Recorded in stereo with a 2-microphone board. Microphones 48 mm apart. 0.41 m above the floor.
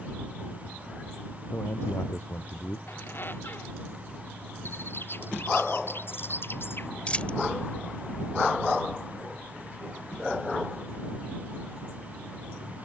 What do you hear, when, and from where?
1.5 s a man speaking: 50° left (ahead or behind); by 2.8 s 55° left (ahead or behind)
2.9 s a squeak: 45° left (ahead or behind)
4.7 s a bird: 50° left (ahead or behind)
7.1 s a dropped coin: 25° left (ahead or behind)